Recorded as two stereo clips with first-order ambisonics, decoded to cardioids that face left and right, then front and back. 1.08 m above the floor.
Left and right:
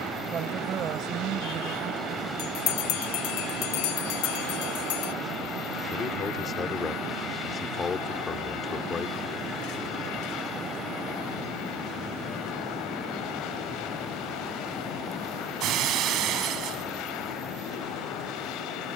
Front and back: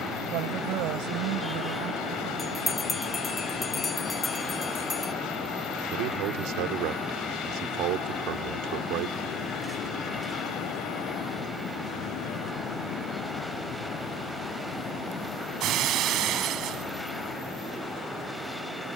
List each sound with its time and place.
0.3 s a woman speaking: 150° right; by 2.3 s 135° right
2.4 s a bell: 75° left
5.9 s a man speaking: 160° left
15.6 s breaking glass: 135° right